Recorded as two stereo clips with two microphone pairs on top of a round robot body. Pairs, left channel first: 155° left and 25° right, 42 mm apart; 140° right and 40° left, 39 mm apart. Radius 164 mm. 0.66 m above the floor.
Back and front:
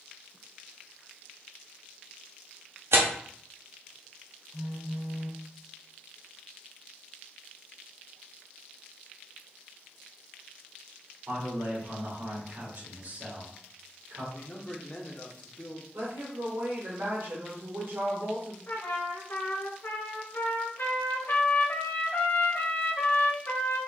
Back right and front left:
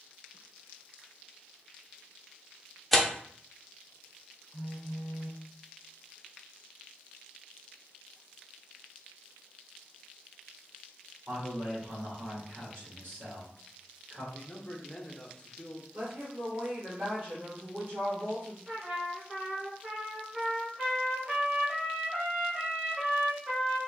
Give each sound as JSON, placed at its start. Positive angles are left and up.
{"t": 2.9, "sound": "tearing paper", "azimuth_deg": -50, "distance_m": 0.5}
{"t": 4.5, "sound": "a phone buzzing", "azimuth_deg": -90, "distance_m": 0.6}
{"t": 11.3, "sound": "a man speaking", "azimuth_deg": -5, "distance_m": 2.5}
{"t": 14.3, "sound": "a man speaking", "azimuth_deg": 175, "distance_m": 1.0}
{"t": 15.9, "sound": "a woman speaking", "azimuth_deg": 5, "distance_m": 2.5}
{"t": 18.7, "sound": "a trumpet", "azimuth_deg": 115, "distance_m": 0.8}